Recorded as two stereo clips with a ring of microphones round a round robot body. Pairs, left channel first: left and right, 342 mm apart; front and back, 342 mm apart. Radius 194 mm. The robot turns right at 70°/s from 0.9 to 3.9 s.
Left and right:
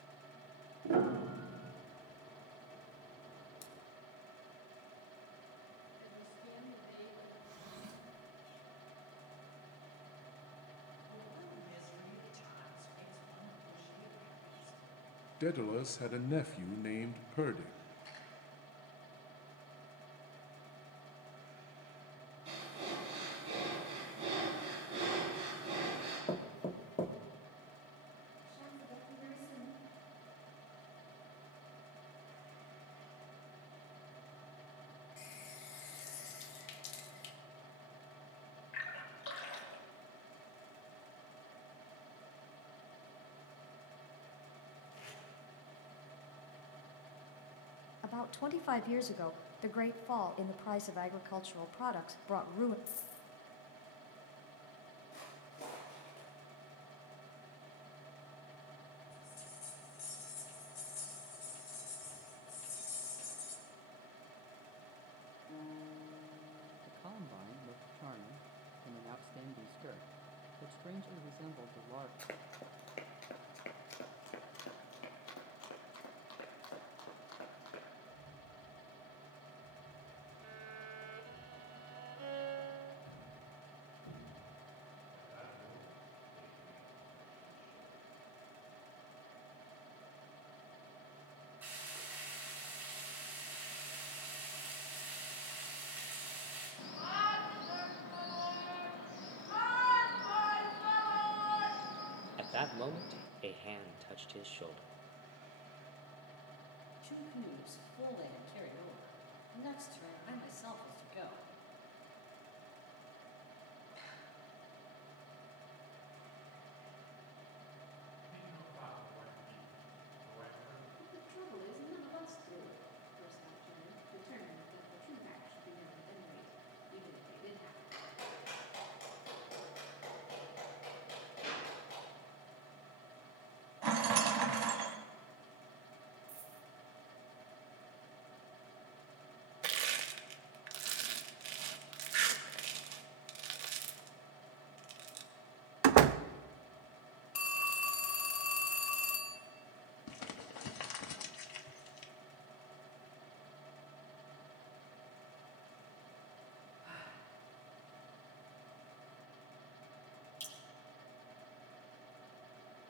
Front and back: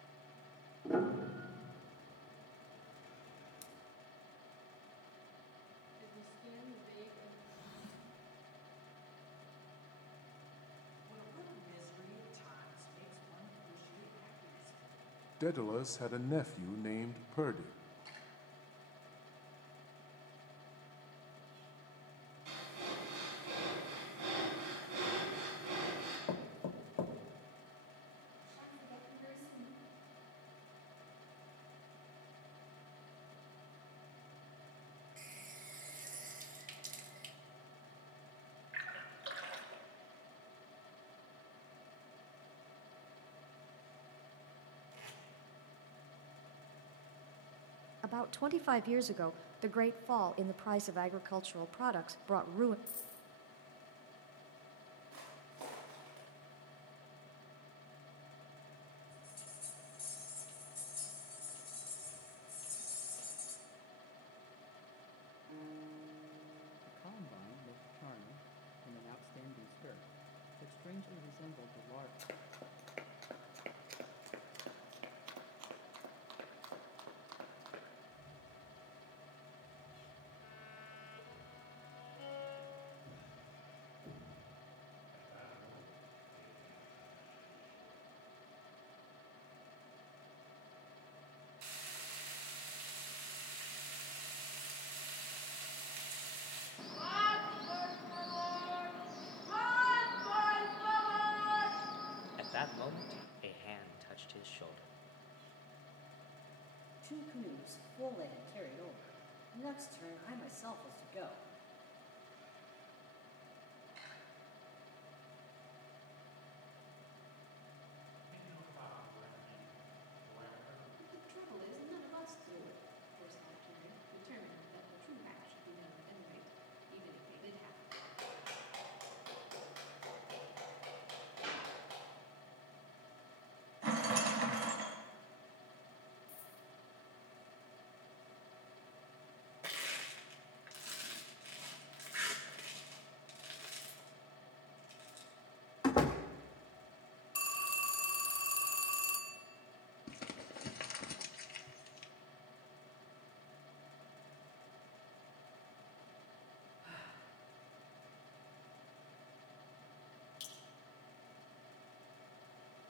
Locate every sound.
0.8 s a piano: 90° right, 2 m; by 1.7 s 35° right, 2 m
3.6 s scissors: 70° left, 1.3 m; by 3.7 s 80° left, 1.3 m
6.0 s a woman speaking: 120° left, 7 m
7.4 s a drawer: 55° right, 2.0 m
11.1 s a woman speaking: 100° left, 9 m
15.4 s a man speaking: 75° left, 0.7 m
18.0 s cutlery clinking: 105° left, 4.5 m
22.4 s breathing: 165° right, 6 m
26.3 s knocking: 20° left, 1.6 m
28.4 s a woman speaking: 165° left, 8.5 m
35.2 s a running tap: 110° left, 1.1 m
38.7 s a splash: 125° left, 2.5 m
44.9 s tape being pulled: 145° left, 3 m
48.0 s a woman speaking: 130° left, 0.6 m
52.9 s a dropped coin: 75° left, 1.1 m
55.1 s footsteps: 155° left, 8 m; by 56.3 s 160° left, 8 m
59.1 s a bell: 75° left, 4 m
65.5 s a guitar: 160° left, 3 m
66.9 s a man speaking: 35° right, 0.8 m
72.2 s running footsteps: 10° left, 1.0 m; by 77.8 s 145° left, 3 m
78.1 s an explosion: 135° right, 6.5 m
80.4 s a violin: 45° right, 1.6 m
83.0 s a thud: 105° left, 7 m
85.1 s a man speaking: 175° right, 6.5 m
91.6 s frying: 175° right, 6.5 m
96.8 s a shout: 90° left, 2 m
102.4 s a man speaking: 15° right, 1.1 m
107.0 s a man speaking: 80° left, 2.5 m
113.9 s cutlery clinking: 160° left, 9.5 m
118.3 s a man speaking: 175° left, 6 m
121.0 s a woman speaking: 150° left, 3 m
127.9 s a clap: 160° left, 8.5 m
131.4 s a clap: 160° left, 7 m
133.8 s a rattle: 125° right, 1.4 m
136.3 s a dropped coin: 50° right, 2.5 m
139.6 s crushing: 95° right, 1.1 m
145.8 s a door slam: 80° right, 0.6 m
147.3 s a phone ringing: 75° left, 1.7 m
150.1 s crumpling: 65° left, 1.0 m
156.8 s a gasp: 170° right, 7.5 m
160.4 s dripping: 5° left, 4 m